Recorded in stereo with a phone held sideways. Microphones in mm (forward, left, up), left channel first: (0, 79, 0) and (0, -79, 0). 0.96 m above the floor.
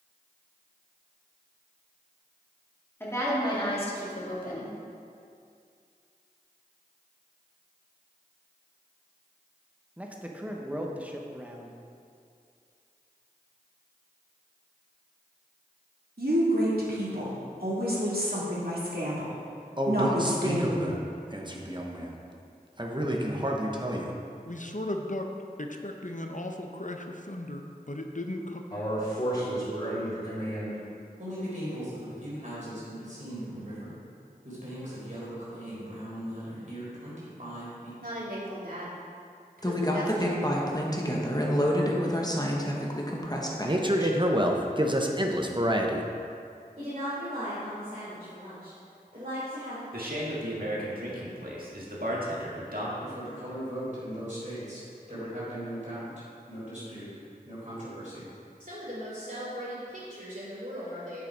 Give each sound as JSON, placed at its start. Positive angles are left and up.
{"t": 3.0, "sound": "a woman speaking", "side_deg": 15, "distance_m": 2.5}
{"t": 10.0, "sound": "a man speaking", "side_deg": -10, "distance_m": 0.9}
{"t": 16.2, "sound": "a woman speaking", "side_deg": -75, "distance_m": 2.5}
{"t": 19.8, "sound": "a man speaking", "side_deg": -30, "distance_m": 1.0}
{"t": 24.4, "sound": "a man speaking", "side_deg": 55, "distance_m": 0.7}
{"t": 28.7, "sound": "a man speaking", "side_deg": 40, "distance_m": 2.0}
{"t": 31.2, "sound": "a man speaking", "side_deg": -50, "distance_m": 3.5}
{"t": 38.0, "sound": "a woman speaking", "side_deg": -65, "distance_m": 2.5}
{"t": 39.6, "sound": "a woman speaking", "side_deg": 25, "distance_m": 1.2}
{"t": 43.6, "sound": "a man speaking", "side_deg": -30, "distance_m": 0.8}
{"t": 46.8, "sound": "a woman speaking", "side_deg": -55, "distance_m": 2.5}
{"t": 49.9, "sound": "a man speaking", "side_deg": -65, "distance_m": 2.0}
{"t": 53.0, "sound": "a man speaking", "side_deg": -50, "distance_m": 3.5}
{"t": 58.6, "sound": "a woman speaking", "side_deg": -60, "distance_m": 3.5}